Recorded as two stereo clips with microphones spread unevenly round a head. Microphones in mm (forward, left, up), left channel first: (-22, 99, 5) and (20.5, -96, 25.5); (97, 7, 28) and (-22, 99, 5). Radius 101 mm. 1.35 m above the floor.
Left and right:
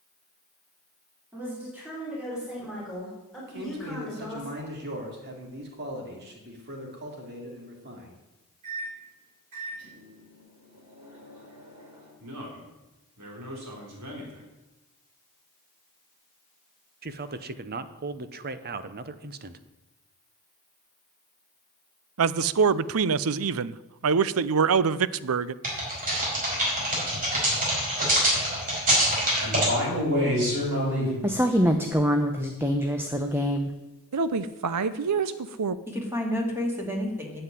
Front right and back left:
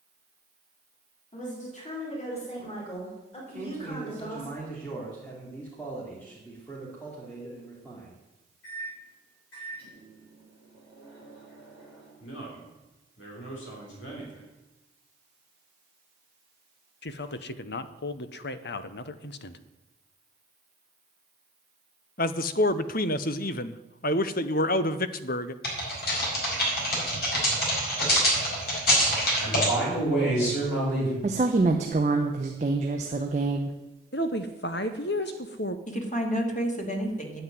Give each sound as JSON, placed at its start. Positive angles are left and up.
{"t": 1.3, "sound": "a woman speaking", "azimuth_deg": 5, "distance_m": 4.0}
{"t": 3.5, "sound": "a man speaking", "azimuth_deg": -120, "distance_m": 3.0}
{"t": 8.6, "sound": "a microwave", "azimuth_deg": -65, "distance_m": 6.5}
{"t": 12.2, "sound": "a man speaking", "azimuth_deg": -65, "distance_m": 3.5}
{"t": 17.0, "sound": "a man speaking", "azimuth_deg": -30, "distance_m": 0.9}
{"t": 22.2, "sound": "a man speaking", "azimuth_deg": -80, "distance_m": 0.5}
{"t": 25.6, "sound": "typing on a keyboard", "azimuth_deg": -25, "distance_m": 5.5}
{"t": 29.4, "sound": "a man speaking", "azimuth_deg": -40, "distance_m": 8.0}
{"t": 31.2, "sound": "a woman speaking", "azimuth_deg": -155, "distance_m": 0.8}
{"t": 34.1, "sound": "a woman speaking", "azimuth_deg": -80, "distance_m": 0.6}
{"t": 35.9, "sound": "a woman speaking", "azimuth_deg": 0, "distance_m": 3.0}